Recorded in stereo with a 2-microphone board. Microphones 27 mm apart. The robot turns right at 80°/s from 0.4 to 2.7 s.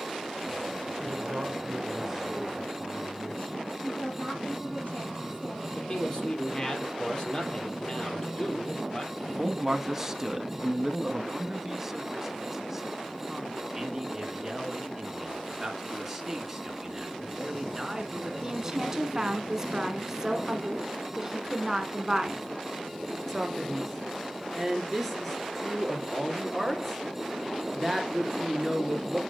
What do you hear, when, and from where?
1.0 s a man speaking: 85° right, 5 m; by 3.7 s 50° left, 5 m
3.8 s a woman speaking: 70° left (ahead or behind), 4 m
5.8 s a man speaking: 35° left (ahead or behind), 3 m
9.4 s a man speaking: 15° right (ahead or behind), 1.1 m
11.3 s a man speaking: 15° right (ahead or behind), 1.0 m
13.8 s a man speaking: 5° right (ahead or behind), 2 m
18.4 s a woman speaking: 20° right (ahead or behind), 1.4 m
23.3 s a man speaking: 10° left (ahead or behind), 2 m